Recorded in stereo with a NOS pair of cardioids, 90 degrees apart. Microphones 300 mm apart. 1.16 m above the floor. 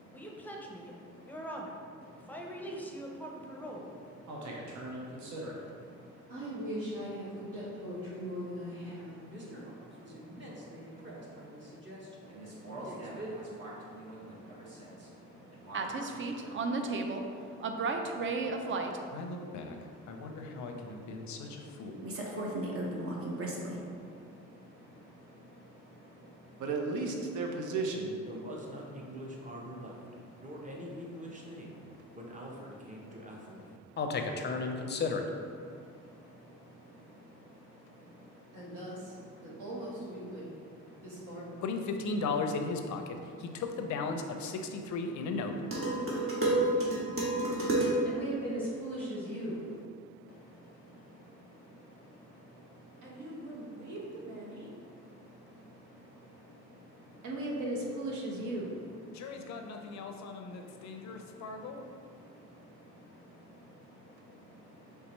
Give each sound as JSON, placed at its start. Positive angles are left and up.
{"t": 0.1, "sound": "a woman speaking", "azimuth_deg": 5, "distance_m": 0.7}
{"t": 4.3, "sound": "a man speaking", "azimuth_deg": -65, "distance_m": 0.9}
{"t": 6.3, "sound": "a woman speaking", "azimuth_deg": -65, "distance_m": 1.8}
{"t": 9.3, "sound": "a woman speaking", "azimuth_deg": -40, "distance_m": 1.2}
{"t": 12.3, "sound": "a man speaking", "azimuth_deg": -55, "distance_m": 1.4}
{"t": 15.7, "sound": "a woman speaking", "azimuth_deg": -40, "distance_m": 0.5}
{"t": 19.1, "sound": "a man speaking", "azimuth_deg": 70, "distance_m": 0.6}
{"t": 22.0, "sound": "a woman speaking", "azimuth_deg": -45, "distance_m": 0.9}
{"t": 26.6, "sound": "a man speaking", "azimuth_deg": -70, "distance_m": 0.7}
{"t": 28.2, "sound": "a man speaking", "azimuth_deg": -25, "distance_m": 0.8}
{"t": 34.0, "sound": "a man speaking", "azimuth_deg": 35, "distance_m": 0.5}
{"t": 38.5, "sound": "a woman speaking", "azimuth_deg": -65, "distance_m": 1.5}
{"t": 41.6, "sound": "a man speaking", "azimuth_deg": 65, "distance_m": 0.5}
{"t": 45.7, "sound": "dishes clattering", "azimuth_deg": -45, "distance_m": 1.3}
{"t": 48.0, "sound": "a woman speaking", "azimuth_deg": -15, "distance_m": 1.5}
{"t": 53.0, "sound": "a woman speaking", "azimuth_deg": -65, "distance_m": 1.2}
{"t": 57.2, "sound": "a woman speaking", "azimuth_deg": -65, "distance_m": 1.0}
{"t": 59.1, "sound": "a man speaking", "azimuth_deg": 60, "distance_m": 0.5}